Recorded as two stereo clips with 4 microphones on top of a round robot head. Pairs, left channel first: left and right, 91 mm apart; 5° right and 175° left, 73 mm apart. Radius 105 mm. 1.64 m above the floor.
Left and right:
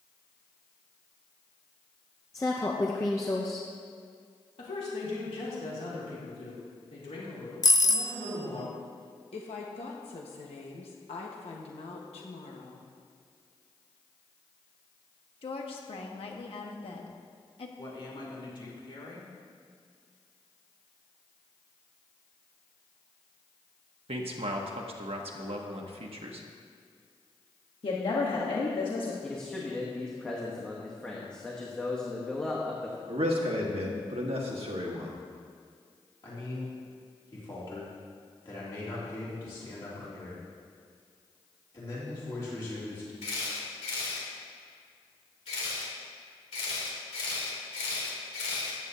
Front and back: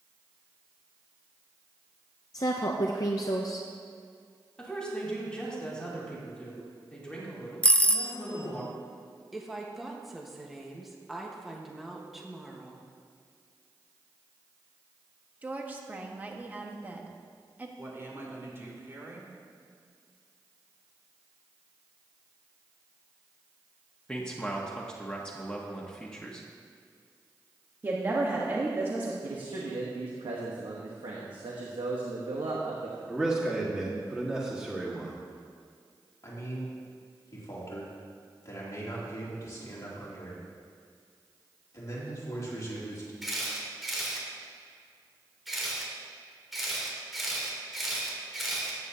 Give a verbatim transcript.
Serve hot with cream sauce. At first, they do just as other people do. They drink a little and then a little more. If I thought so, said Ames, I'd find him out tomorrow. George sprang lightly out of bed. And what am I going to do, Perry? Faint smile touched the rat's malevolent features. He had never had any business. He distributed these presents among his friends, such as those in the villa of the... A risk, I admit, but a necessary one. I mean, he faltered, that I may not be able to stand up under it. And then his voice resumed.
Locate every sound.
2.3 s a woman speaking: 25° left, 0.5 m
4.6 s a woman speaking: 75° left, 3 m
7.6 s a doorbell: 65° left, 0.6 m
9.3 s a woman speaking: 90° left, 1.2 m
15.4 s a woman speaking: 110° left, 1.3 m
17.8 s a woman speaking: 120° left, 2.5 m
24.1 s a man speaking: 85° right, 1.1 m
27.8 s a woman speaking: 115° left, 1.2 m
29.2 s a man speaking: 170° left, 1.2 m
33.1 s a man speaking: 105° right, 1.6 m
36.2 s a man speaking: 40° left, 2.5 m
43.2 s a camera shutter: 90° left, 3 m